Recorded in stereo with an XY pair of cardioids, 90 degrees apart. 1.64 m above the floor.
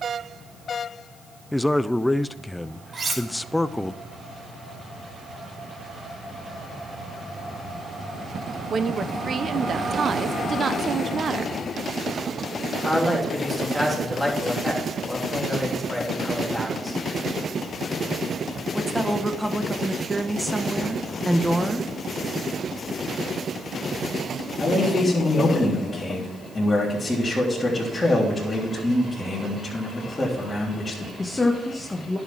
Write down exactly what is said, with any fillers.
His eyes were raised again, then sparkled. When you were free and without ties, it did not so much matter. Our light produced a dozen delightful effects while flame-related spread in colored battles. What's that old republic up in the Pyrenees somewhere? Andorra? I lay facing the opening of the cave, and where I could see the short stretch of trail which lay between the cave and the turn of the cliff around which the... The surface of light.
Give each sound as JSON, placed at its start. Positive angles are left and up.
{"t": 1.5, "sound": "a man speaking", "azimuth_deg": 10, "distance_m": 0.5}
{"t": 2.9, "sound": "cutlery clinking", "azimuth_deg": -45, "distance_m": 4.0}
{"t": 8.7, "sound": "a woman speaking", "azimuth_deg": -50, "distance_m": 1.0}
{"t": 12.8, "sound": "a man speaking", "azimuth_deg": -5, "distance_m": 3.5}
{"t": 18.7, "sound": "a woman speaking", "azimuth_deg": -10, "distance_m": 1.3}
{"t": 24.6, "sound": "a man speaking", "azimuth_deg": 25, "distance_m": 3.5}
{"t": 31.2, "sound": "a woman speaking", "azimuth_deg": 20, "distance_m": 1.5}